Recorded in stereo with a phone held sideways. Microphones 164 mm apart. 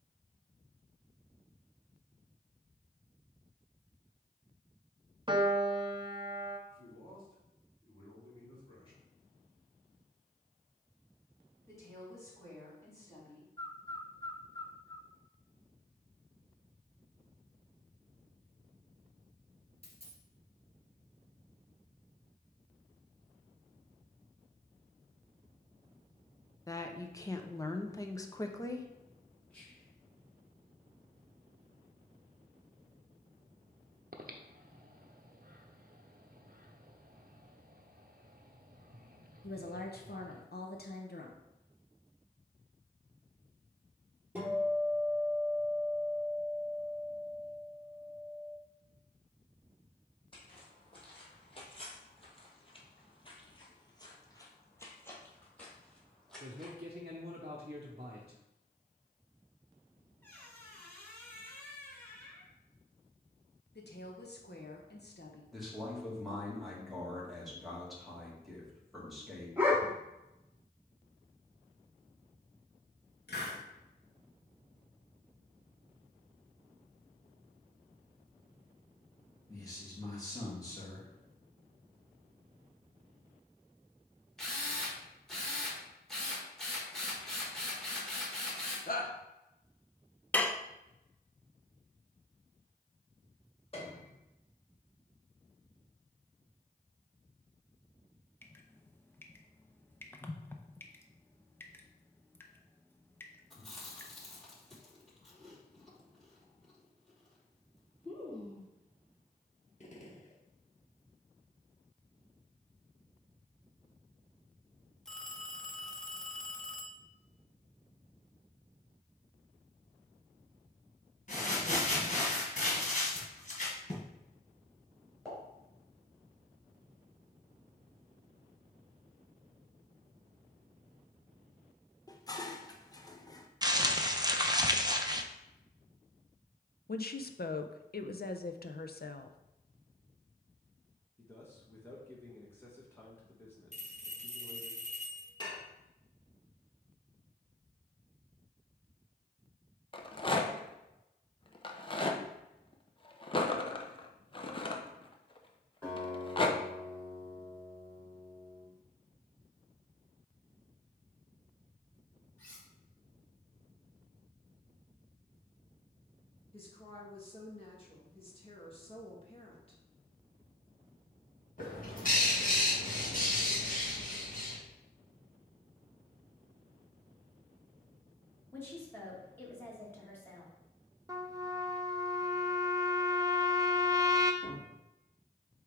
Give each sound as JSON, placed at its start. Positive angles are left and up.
{"t": 5.3, "sound": "a piano", "side_deg": -25, "distance_m": 0.7}
{"t": 6.7, "sound": "a man speaking", "side_deg": 25, "distance_m": 3.5}
{"t": 11.7, "sound": "a woman speaking", "side_deg": 20, "distance_m": 2.5}
{"t": 13.6, "sound": "a bird", "side_deg": 25, "distance_m": 0.5}
{"t": 19.8, "sound": "a dropped coin", "side_deg": 40, "distance_m": 2.0}
{"t": 26.7, "sound": "a woman speaking", "side_deg": 20, "distance_m": 0.7}
{"t": 29.5, "sound": "whispering", "side_deg": 5, "distance_m": 2.5}
{"t": 34.1, "sound": "breathing", "side_deg": -55, "distance_m": 0.7}
{"t": 39.4, "sound": "a woman speaking", "side_deg": 70, "distance_m": 0.9}
{"t": 44.4, "sound": "a guitar", "side_deg": -5, "distance_m": 3.5}
{"t": 50.3, "sound": "footsteps", "side_deg": 30, "distance_m": 2.5}
{"t": 56.4, "sound": "a man speaking", "side_deg": -40, "distance_m": 0.9}
{"t": 60.2, "sound": "a squeak", "side_deg": 15, "distance_m": 1.5}
{"t": 63.8, "sound": "a woman speaking", "side_deg": 80, "distance_m": 1.2}
{"t": 65.5, "sound": "a man speaking", "side_deg": 0, "distance_m": 2.0}
{"t": 69.6, "sound": "a dog barking", "side_deg": -10, "distance_m": 1.1}
{"t": 73.3, "sound": "a hiss", "side_deg": 75, "distance_m": 1.7}
{"t": 79.5, "sound": "a man speaking", "side_deg": 20, "distance_m": 2.5}
{"t": 84.4, "sound": "a drill", "side_deg": 0, "distance_m": 1.9}
{"t": 88.9, "sound": "a shout", "side_deg": 60, "distance_m": 1.0}
{"t": 90.3, "sound": "dishes clattering", "side_deg": 10, "distance_m": 0.5}
{"t": 93.7, "sound": "a piano", "side_deg": 35, "distance_m": 1.4}
{"t": 98.4, "sound": "dripping", "side_deg": 10, "distance_m": 0.6}
{"t": 103.5, "sound": "chewing", "side_deg": 5, "distance_m": 3.0}
{"t": 109.8, "sound": "a gunshot", "side_deg": 40, "distance_m": 1.1}
{"t": 115.0, "sound": "a phone ringing", "side_deg": 5, "distance_m": 1.1}
{"t": 121.3, "sound": "crumpling", "side_deg": 50, "distance_m": 1.8}
{"t": 125.2, "sound": "a pop", "side_deg": 5, "distance_m": 3.5}
{"t": 132.1, "sound": "dishes clattering", "side_deg": 20, "distance_m": 0.6}
{"t": 133.6, "sound": "crumpling", "side_deg": -25, "distance_m": 0.5}
{"t": 136.9, "sound": "a woman speaking", "side_deg": 65, "distance_m": 0.5}
{"t": 141.2, "sound": "a man speaking", "side_deg": 15, "distance_m": 1.2}
{"t": 143.7, "sound": "a bell", "side_deg": -45, "distance_m": 0.8}
{"t": 145.4, "sound": "dishes clattering", "side_deg": 25, "distance_m": 1.0}
{"t": 149.9, "sound": "a rattle", "side_deg": 30, "distance_m": 0.6}
{"t": 155.8, "sound": "a guitar", "side_deg": 10, "distance_m": 3.5}
{"t": 162.4, "sound": "cutlery clinking", "side_deg": 15, "distance_m": 3.0}
{"t": 166.5, "sound": "a woman speaking", "side_deg": 35, "distance_m": 1.6}
{"t": 171.6, "sound": "a bird", "side_deg": 55, "distance_m": 1.8}
{"t": 178.5, "sound": "a woman speaking", "side_deg": 10, "distance_m": 2.0}
{"t": 181.1, "sound": "a trumpet", "side_deg": -20, "distance_m": 0.5}
{"t": 184.4, "sound": "a cupboard door", "side_deg": 55, "distance_m": 2.5}